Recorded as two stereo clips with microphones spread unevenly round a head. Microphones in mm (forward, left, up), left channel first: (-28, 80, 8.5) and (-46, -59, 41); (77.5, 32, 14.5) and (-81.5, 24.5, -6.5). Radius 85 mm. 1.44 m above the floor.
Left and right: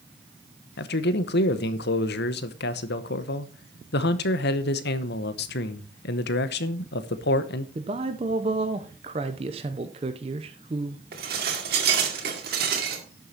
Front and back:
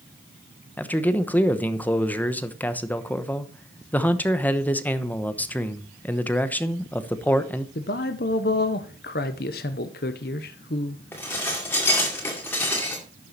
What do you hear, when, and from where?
0.8 s a man speaking: 80° left, 1.0 m
7.8 s a man speaking: 40° right, 0.8 m
11.1 s dishes clattering: 75° right, 2 m